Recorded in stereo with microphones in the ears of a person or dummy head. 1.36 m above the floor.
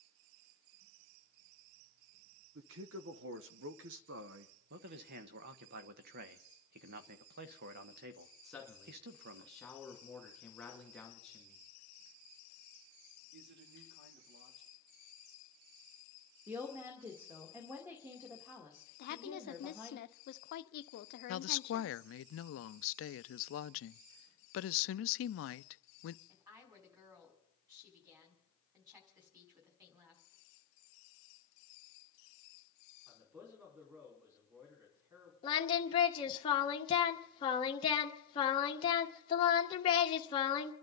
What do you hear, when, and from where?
2.5 s a man speaking: 60° right (ahead or behind), 1.0 m
4.7 s a man speaking: 50° right (ahead or behind), 0.9 m
8.4 s a man speaking: 10° left (ahead or behind), 2 m
13.3 s a man speaking: 55° right (ahead or behind), 3 m
16.5 s a woman speaking: 5° right (ahead or behind), 1.9 m
19.0 s a woman speaking: 60° left (ahead or behind), 0.7 m
21.3 s a woman speaking: 65° left (ahead or behind), 0.5 m
26.3 s a woman speaking: 10° right (ahead or behind), 4.5 m
33.1 s a man speaking: 5° right (ahead or behind), 4.5 m
35.4 s singing: 25° left (ahead or behind), 1.5 m